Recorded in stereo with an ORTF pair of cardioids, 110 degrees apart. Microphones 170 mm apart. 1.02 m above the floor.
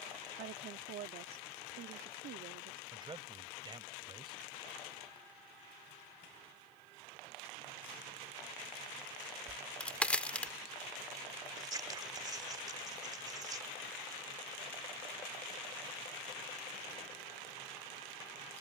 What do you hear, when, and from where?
0.4 s a woman speaking: 70° right
2.9 s a man speaking: 30° right
9.5 s a crack: 5° left
11.6 s scissors: 25° right